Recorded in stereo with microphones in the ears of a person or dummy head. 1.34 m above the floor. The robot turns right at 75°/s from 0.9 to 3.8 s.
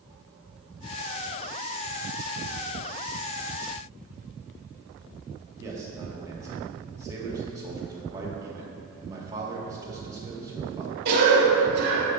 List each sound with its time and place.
5.6 s a man speaking: 20° right (ahead or behind), 1.3 m
11.1 s a cough: 60° right (ahead or behind), 1.6 m